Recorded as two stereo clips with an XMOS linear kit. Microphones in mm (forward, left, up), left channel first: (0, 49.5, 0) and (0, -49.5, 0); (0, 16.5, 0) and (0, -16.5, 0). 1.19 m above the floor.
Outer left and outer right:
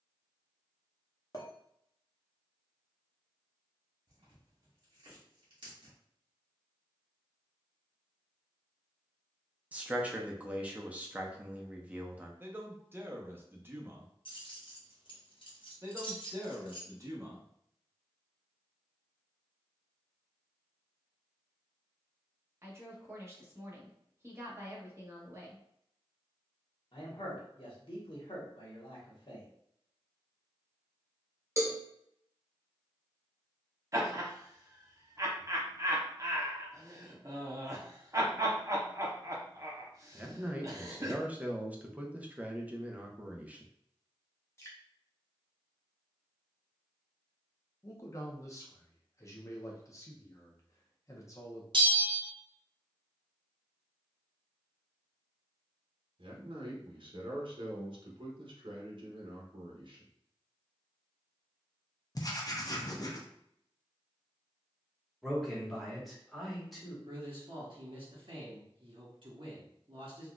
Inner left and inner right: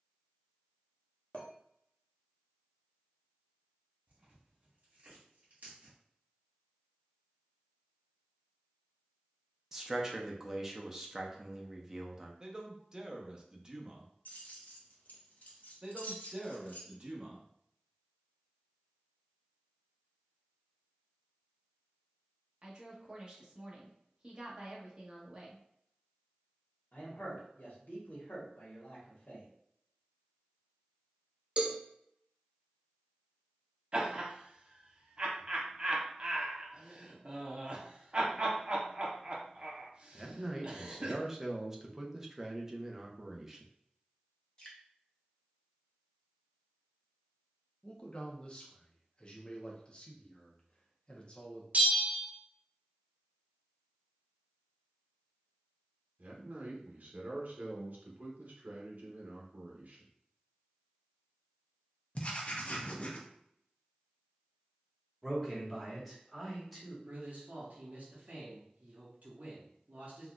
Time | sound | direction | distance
1.3 | a clink | 40° left (ahead or behind) | 0.9 m
4.1 | tearing paper | 55° right (ahead or behind) | 1.7 m
9.7 | a man speaking | 15° right (ahead or behind) | 0.5 m
12.4 | a man speaking | 25° right (ahead or behind) | 0.7 m
14.2 | keys jangling | 60° left (ahead or behind) | 0.8 m
15.8 | a man speaking | 30° right (ahead or behind) | 1.0 m
22.6 | a woman speaking | 25° right (ahead or behind) | 1.2 m
26.9 | a man speaking | 65° left (ahead or behind) | 1.2 m
31.6 | a cowbell | 30° right (ahead or behind) | 0.7 m
33.9 | laughter | 35° right (ahead or behind) | 0.9 m
40.1 | a man speaking | 15° right (ahead or behind) | 0.6 m
44.6 | dripping | 30° left (ahead or behind) | 0.9 m
47.8 | a man speaking | 30° left (ahead or behind) | 0.6 m
51.7 | a bell | 60° right (ahead or behind) | 0.5 m
56.2 | a man speaking | 60° right (ahead or behind) | 0.9 m
62.1 | writing | 40° left (ahead or behind) | 0.6 m
65.2 | a man speaking | centre (ahead or behind) | 1.4 m
67.0 | a man speaking | 65° right (ahead or behind) | 1.7 m